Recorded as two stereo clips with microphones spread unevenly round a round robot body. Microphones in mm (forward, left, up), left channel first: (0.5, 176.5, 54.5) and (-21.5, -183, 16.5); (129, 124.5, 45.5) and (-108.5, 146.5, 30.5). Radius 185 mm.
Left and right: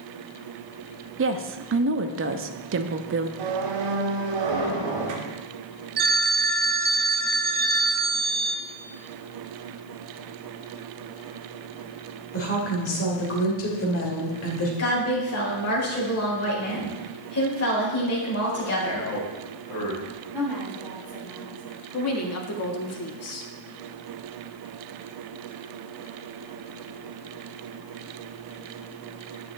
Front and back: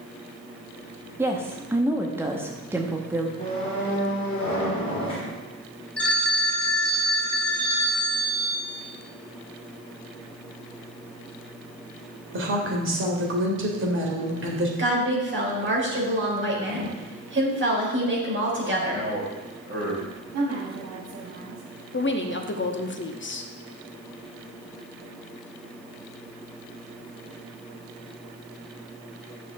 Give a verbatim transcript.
Yes, I know it does, dimpled Billy. The Hawkins saw the glint of the metal and the... God big fella marched to the long white man. Him fella, he make them all together. Oh, heard. One night, Dad, sometimes. The winning of the Golden Fleece.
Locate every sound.
1.2 s a woman speaking: 115° right, 0.7 m
3.4 s a squeak: 80° right, 1.3 m
6.0 s a phone ringing: 95° right, 0.5 m
12.3 s a woman speaking: 145° left, 3 m
14.8 s a woman speaking: 140° left, 4 m
18.9 s a man speaking: 130° left, 4.5 m
20.3 s a woman speaking: 175° right, 4 m
21.9 s a woman speaking: 35° left, 1.1 m